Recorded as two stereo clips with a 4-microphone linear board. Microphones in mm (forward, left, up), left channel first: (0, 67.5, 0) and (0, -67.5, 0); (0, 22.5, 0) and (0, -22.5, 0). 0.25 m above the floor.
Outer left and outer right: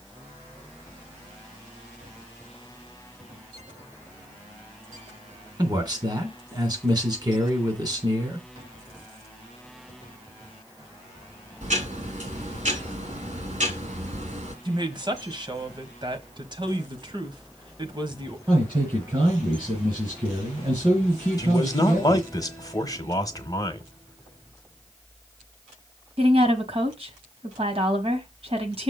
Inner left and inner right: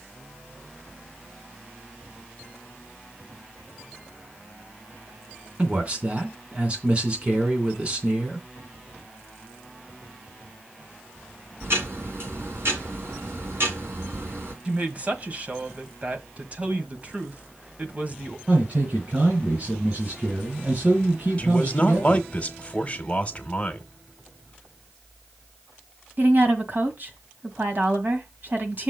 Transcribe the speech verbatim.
What's that? Asked Missus Carey with a sneer. He made such a show of it that, to tell you the truth, it was the... I take it kindly, said Missus Carey, and so you keep... She was not together. Like this before she lost her mind. Getting out of a coach, replied Oliver, shedding tears.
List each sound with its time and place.
5.6 s a man speaking: 30° right (ahead or behind), 3 m
11.6 s ticking: 60° right (ahead or behind), 2.5 m
14.7 s a woman speaking: 35° right (ahead or behind), 1.4 m
18.5 s a man speaking: 35° right (ahead or behind), 3.5 m
21.4 s a man speaking: 25° left (ahead or behind), 1.3 m
26.2 s a woman speaking: 45° right (ahead or behind), 1.7 m